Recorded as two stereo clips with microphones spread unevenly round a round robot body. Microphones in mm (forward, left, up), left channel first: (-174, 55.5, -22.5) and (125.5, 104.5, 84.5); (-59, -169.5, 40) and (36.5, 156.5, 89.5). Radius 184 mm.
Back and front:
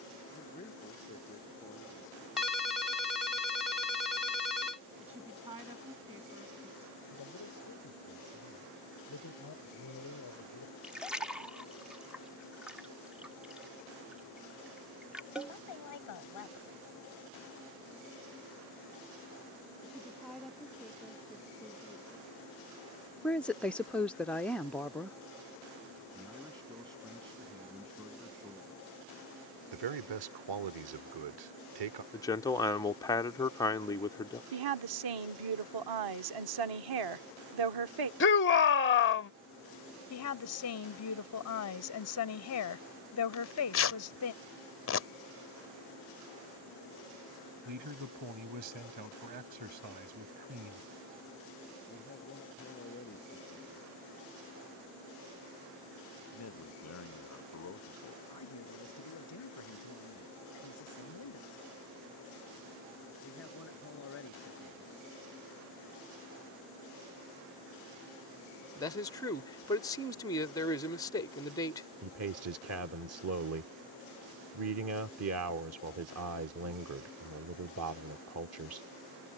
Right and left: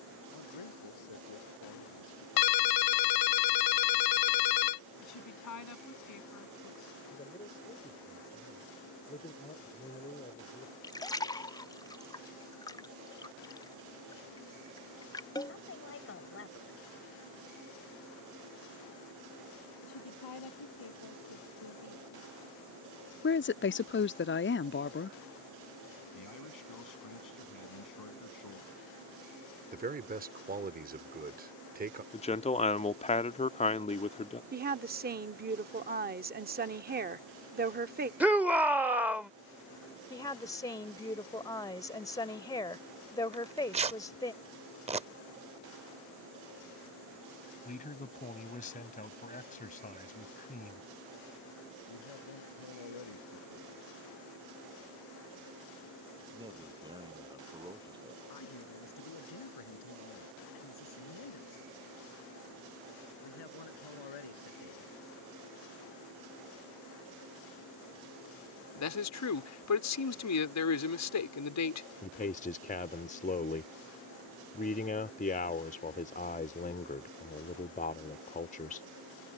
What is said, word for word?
It should be tied up with paper. Looking up, something like a leopard. It should be tied up with paper. Where is it they suppose that I am, Barbara? The Irish still scratch the head and shrug their shoulders. The very best qualities of good take up. The gentle animal patted her kindly with her duck. She had the same beautiful eyes and sunny hair, though her face. She had the same beautiful eyes and sunny hair, though her face was thin. Later, the pony was sent out for exercise with Cream. We have one coming already, Christina. Ned was glaring at her ferociously. I hear there is to be a dinner for him tomorrow night at Missus Sam Wyndham's. We have one at home already, said David. That is true, but it seems to me that there is a mistake in the date. He paced his cabin slowly, reading out the hours while his eyes lingered on the little bottle of Cultures.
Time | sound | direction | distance
0.3 | a man speaking | 100° right | ?
2.4 | a ringtone | 80° right | ?
5.0 | a woman speaking | 70° right | ?
7.1 | a man speaking | 170° right | ?
10.8 | a splash | 135° right | ?
15.5 | a woman speaking | 160° right | ?
19.8 | a woman speaking | 80° right | ?
23.2 | a woman speaking | 115° right | ?
26.1 | a man speaking | 75° right | ?
29.7 | a man speaking | 5° left | ?
32.1 | a man speaking | 145° right | ?
34.5 | a woman speaking | 10° left | ?
38.2 | a shout | 165° left | ?
40.1 | a woman speaking | 175° left | ?
43.3 | tearing paper | 150° left | ?
47.6 | a man speaking | 40° right | ?
51.9 | a man speaking | 105° right | ?
56.3 | a man speaking | 150° left | ?
58.3 | a man speaking | 135° right | ?
63.2 | a man speaking | 115° right | ?
68.8 | a man speaking | 110° right | ?
72.0 | a man speaking | 45° right | ?